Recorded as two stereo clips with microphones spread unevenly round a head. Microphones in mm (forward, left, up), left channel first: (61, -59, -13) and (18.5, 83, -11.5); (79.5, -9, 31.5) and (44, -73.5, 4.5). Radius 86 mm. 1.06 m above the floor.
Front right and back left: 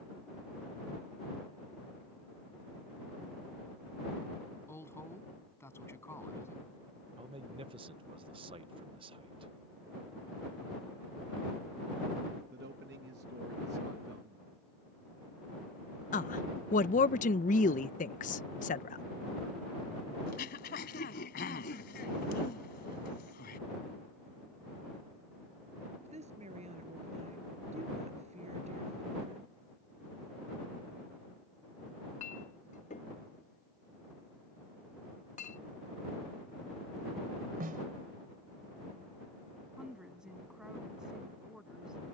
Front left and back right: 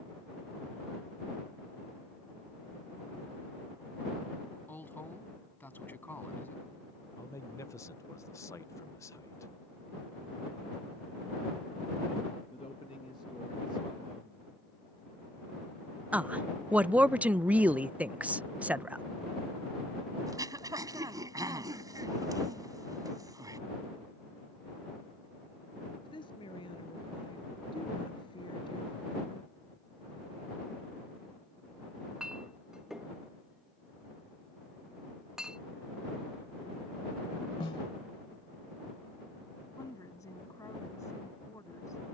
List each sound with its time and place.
4.7 s a woman speaking: straight ahead
7.2 s a man speaking: 115° left
12.5 s a man speaking: 110° left
16.1 s a woman speaking: 75° right
20.3 s throat clearing: 75° right
26.1 s a woman speaking: 65° left
32.2 s a clink: 35° right
37.6 s a snare drum: 85° left
39.8 s a woman speaking: 25° left